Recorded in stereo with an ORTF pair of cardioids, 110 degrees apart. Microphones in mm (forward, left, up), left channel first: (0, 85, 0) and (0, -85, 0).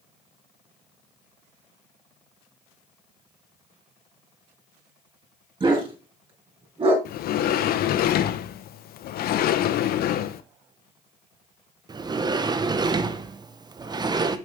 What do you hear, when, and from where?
5.6 s a dog barking: 30° right, 4.5 m; by 7.0 s 35° right, 4 m
7.0 s a sliding door: 65° left, 0.8 m
11.9 s a sliding door: 25° right, 0.9 m